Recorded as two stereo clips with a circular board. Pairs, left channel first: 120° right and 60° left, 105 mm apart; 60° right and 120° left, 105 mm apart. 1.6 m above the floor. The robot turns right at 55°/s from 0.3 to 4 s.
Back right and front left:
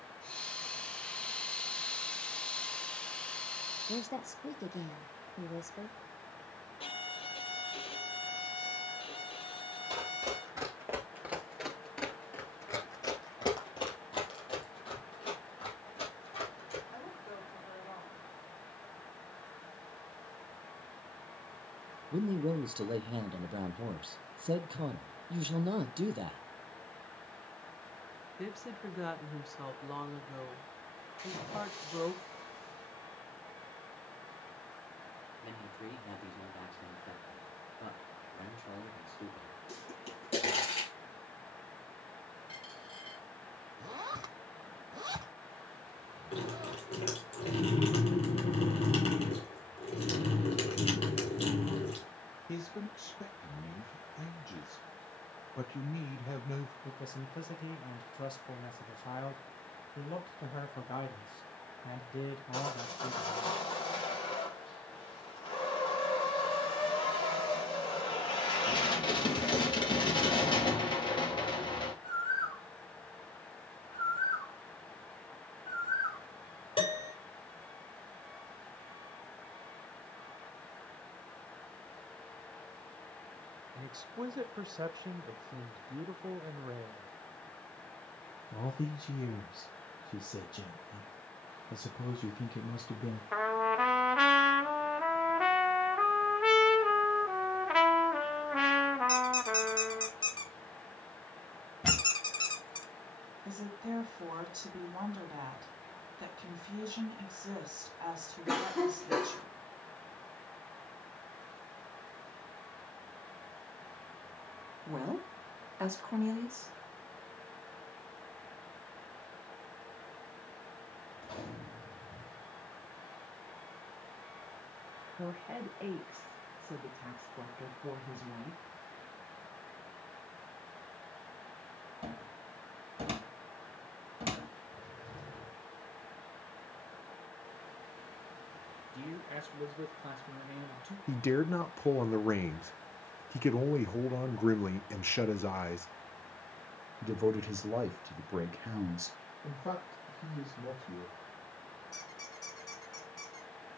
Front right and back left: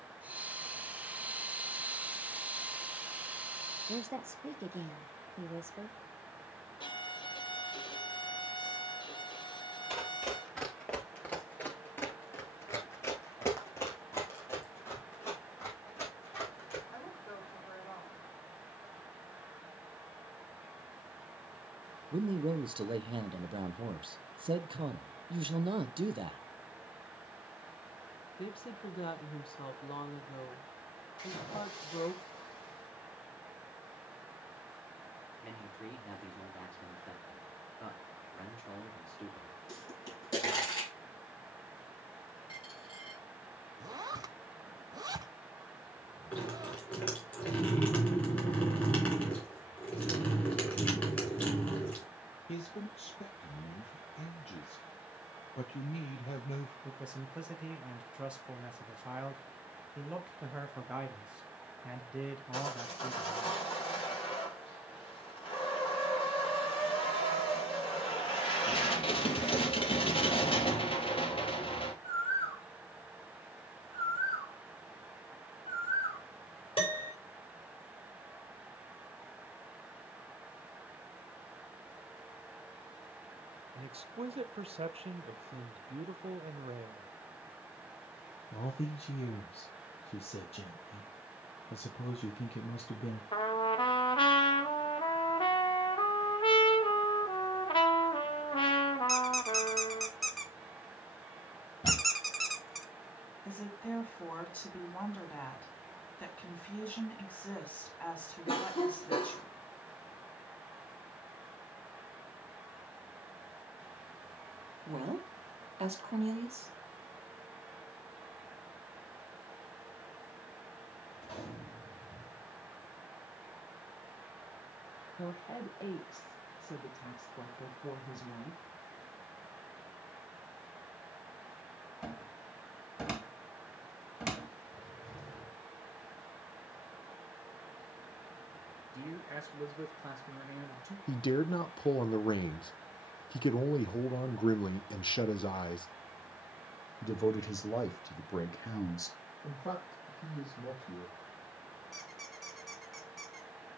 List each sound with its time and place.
3.9 s a woman speaking: 175° left, 0.8 m; by 6.0 s 175° right, 0.8 m
6.8 s a violin: 100° right, 0.5 m
9.9 s running footsteps: 25° left, 2.5 m; by 16.8 s 130° right, 4.5 m
16.9 s a woman speaking: 125° right, 5.5 m
22.1 s a man speaking: 90° left, 0.6 m
28.4 s a woman speaking: 30° right, 1.1 m
31.2 s a splash: 105° right, 3.5 m
35.4 s a man speaking: 140° right, 3 m
39.7 s a pop: 110° right, 5 m
42.5 s a dropped coin: 95° right, 5 m
43.8 s a zipper: 85° left, 0.5 m
46.3 s dripping: 135° right, 4.5 m
52.5 s a man speaking: 65° right, 0.9 m
56.8 s a man speaking: 160° right, 1.2 m
62.5 s sawing: 95° right, 4.5 m
68.7 s dishes clattering: 85° right, 1.5 m
72.0 s a bird: 75° right, 2.5 m
76.8 s a piano: 95° right, 5.5 m
83.8 s a man speaking: 105° left, 0.7 m
88.5 s a man speaking: 75° right, 1.2 m
93.3 s a trumpet: 25° right, 1.0 m
99.1 s a squeak: 150° right, 0.9 m
101.8 s a camera shutter: 35° right, 1.3 m
103.5 s a woman speaking: 15° left, 2 m
108.5 s a cough: 30° right, 1.1 m
114.9 s a woman speaking: 125° left, 1.7 m
121.2 s a gunshot: 90° right, 5 m
125.2 s a woman speaking: 10° right, 1.2 m
132.0 s a cupboard door: 35° left, 1.9 m
134.7 s a cupboard door: 145° right, 3 m
138.9 s a man speaking: 60° left, 0.9 m
141.1 s a man speaking: 60° right, 0.7 m
147.0 s a man speaking: 5° right, 1.0 m
149.4 s a man speaking: 100° right, 3 m
151.9 s a squeak: 150° right, 1.9 m